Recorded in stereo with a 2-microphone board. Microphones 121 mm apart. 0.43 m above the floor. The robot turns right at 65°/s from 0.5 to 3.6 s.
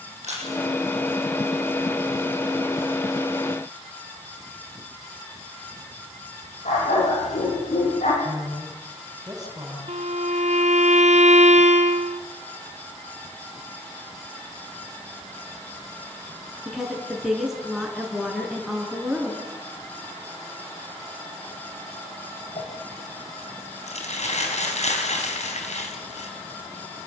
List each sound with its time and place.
0.2 s a camera shutter: 70° right (ahead or behind), 8 m
6.7 s a dog barking: 90° left, 8.5 m
8.2 s a woman speaking: 30° right (ahead or behind), 7 m
9.9 s a violin: 75° right (ahead or behind), 0.9 m
16.6 s a woman speaking: 5° right (ahead or behind), 5 m
22.6 s crumpling: 70° left (ahead or behind), 4 m